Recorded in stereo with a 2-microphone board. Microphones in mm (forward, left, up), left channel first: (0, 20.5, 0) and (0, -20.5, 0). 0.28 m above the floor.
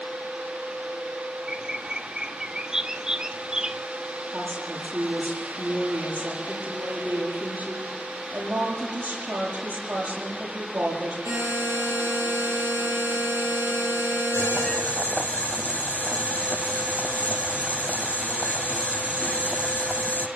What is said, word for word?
Constantine was furious at the delay they were keeping and longed to discharge his arsenal of revolvers.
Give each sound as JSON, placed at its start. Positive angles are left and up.
{"t": 1.5, "sound": "a bird", "side_deg": -20, "distance_m": 0.6}
{"t": 4.3, "sound": "a woman speaking", "side_deg": -55, "distance_m": 9.0}
{"t": 11.3, "sound": "a buzzer", "side_deg": -80, "distance_m": 8.5}
{"t": 14.3, "sound": "boiling", "side_deg": 45, "distance_m": 1.3}